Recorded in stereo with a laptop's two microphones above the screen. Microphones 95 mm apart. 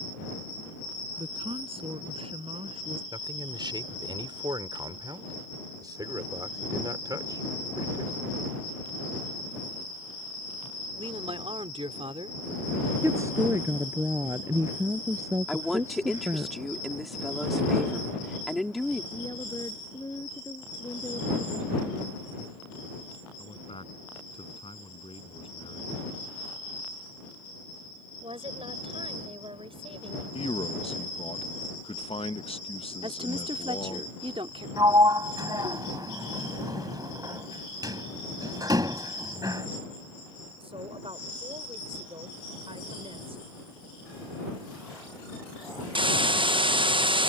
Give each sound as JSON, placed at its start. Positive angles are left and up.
{"t": 1.2, "sound": "a woman speaking", "side_deg": -80}
{"t": 3.1, "sound": "a man speaking", "side_deg": -50}
{"t": 5.8, "sound": "a man speaking", "side_deg": -40}
{"t": 11.0, "sound": "a man speaking", "side_deg": -85}
{"t": 13.0, "sound": "a woman speaking", "side_deg": -30}
{"t": 15.5, "sound": "a woman speaking", "side_deg": 0}
{"t": 19.1, "sound": "a woman speaking", "side_deg": 45}
{"t": 23.4, "sound": "a man speaking", "side_deg": 75}
{"t": 28.2, "sound": "a woman speaking", "side_deg": -85}
{"t": 30.3, "sound": "a man speaking", "side_deg": 85}
{"t": 33.0, "sound": "a woman speaking", "side_deg": -70}
{"t": 34.8, "sound": "a sliding door", "side_deg": -45}
{"t": 40.6, "sound": "a woman speaking", "side_deg": -85}
{"t": 46.0, "sound": "a hiss", "side_deg": -60}